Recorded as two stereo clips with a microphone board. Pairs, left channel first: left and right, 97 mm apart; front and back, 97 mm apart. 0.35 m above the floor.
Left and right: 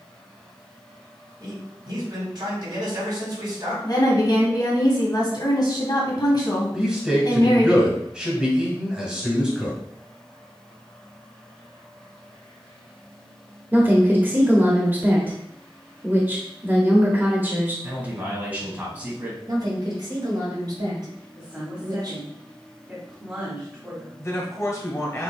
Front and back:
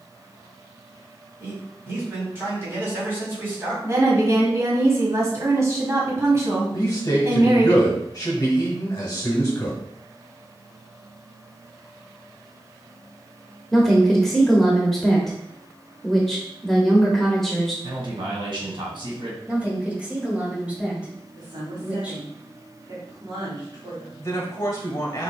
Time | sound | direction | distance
1.4 | a man speaking | 120° right | 2.5 m
3.8 | a woman speaking | 125° left | 1.9 m
6.7 | a man speaking | 5° right | 1.3 m
13.7 | a woman speaking | 80° right | 0.9 m
17.8 | a man speaking | 160° right | 2 m
19.5 | a woman speaking | 105° right | 2.0 m
21.4 | a woman speaking | 160° right | 1.7 m
24.2 | a woman speaking | 45° left | 1.5 m